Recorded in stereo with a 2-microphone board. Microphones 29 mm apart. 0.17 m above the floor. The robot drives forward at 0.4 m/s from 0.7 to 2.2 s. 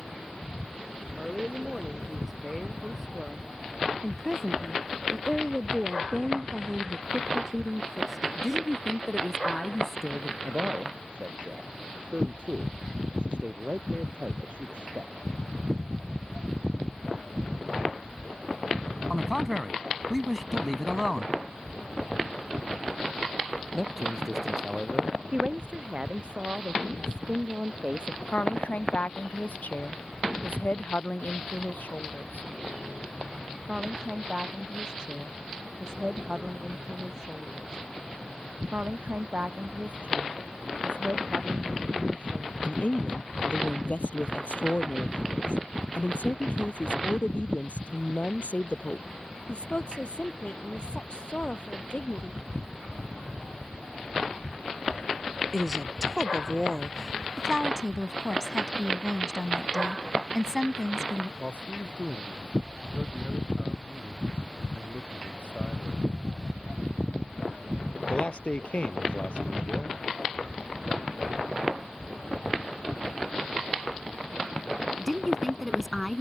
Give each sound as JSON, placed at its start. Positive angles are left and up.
{"t": 1.2, "sound": "a woman speaking", "side_deg": 0}
{"t": 4.0, "sound": "a woman speaking", "side_deg": 0}
{"t": 8.3, "sound": "a woman speaking", "side_deg": 5}
{"t": 10.4, "sound": "a man speaking", "side_deg": -45}
{"t": 19.1, "sound": "a man speaking", "side_deg": -5}
{"t": 23.7, "sound": "a man speaking", "side_deg": -10}
{"t": 25.3, "sound": "a woman speaking", "side_deg": -45}
{"t": 28.3, "sound": "a woman speaking", "side_deg": 70}
{"t": 33.6, "sound": "a woman speaking", "side_deg": -20}
{"t": 38.7, "sound": "a woman speaking", "side_deg": -75}
{"t": 42.6, "sound": "a woman speaking", "side_deg": 55}
{"t": 49.5, "sound": "a woman speaking", "side_deg": 40}
{"t": 55.5, "sound": "a woman speaking", "side_deg": -5}
{"t": 57.4, "sound": "a woman speaking", "side_deg": 20}
{"t": 61.4, "sound": "a man speaking", "side_deg": 45}
{"t": 68.1, "sound": "a man speaking", "side_deg": 45}
{"t": 75.0, "sound": "a woman speaking", "side_deg": 0}